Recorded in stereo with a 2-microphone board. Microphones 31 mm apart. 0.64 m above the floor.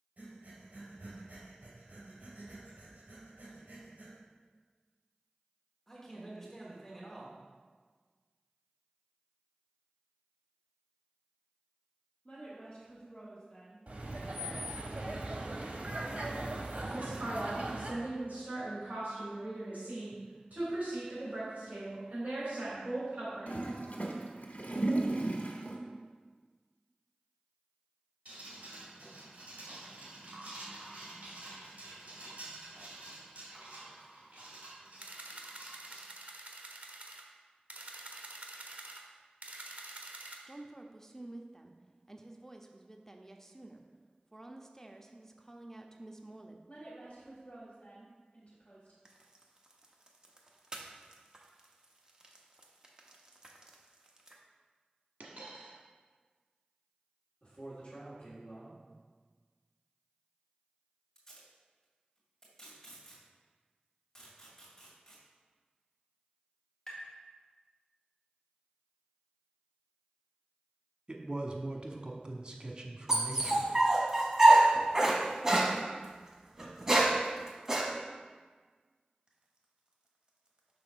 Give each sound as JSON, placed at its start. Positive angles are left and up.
{"t": 0.2, "sound": "breathing", "side_deg": -70, "distance_m": 2.5}
{"t": 5.9, "sound": "a man speaking", "side_deg": 15, "distance_m": 1.6}
{"t": 12.2, "sound": "a woman speaking", "side_deg": 15, "distance_m": 1.6}
{"t": 13.9, "sound": "laughter", "side_deg": -55, "distance_m": 1.2}
{"t": 16.9, "sound": "a woman speaking", "side_deg": -70, "distance_m": 3.0}
{"t": 23.5, "sound": "a toilet flushing", "side_deg": 60, "distance_m": 1.1}
{"t": 28.2, "sound": "dripping", "side_deg": -65, "distance_m": 2.5}
{"t": 35.0, "sound": "a camera shutter", "side_deg": -55, "distance_m": 0.8}
{"t": 40.5, "sound": "a woman speaking", "side_deg": 15, "distance_m": 0.5}
{"t": 46.7, "sound": "a woman speaking", "side_deg": 40, "distance_m": 1.3}
{"t": 49.0, "sound": "frying", "side_deg": -25, "distance_m": 0.8}
{"t": 55.2, "sound": "a dropped coin", "side_deg": -65, "distance_m": 1.3}
{"t": 57.4, "sound": "a man speaking", "side_deg": 40, "distance_m": 1.4}
{"t": 61.1, "sound": "tape being pulled", "side_deg": 15, "distance_m": 2.5}
{"t": 66.9, "sound": "tapping", "side_deg": 15, "distance_m": 2.0}
{"t": 71.1, "sound": "a man speaking", "side_deg": -35, "distance_m": 0.9}
{"t": 73.1, "sound": "a dog barking", "side_deg": -20, "distance_m": 1.1}
{"t": 79.3, "sound": "frying", "side_deg": -30, "distance_m": 1.0}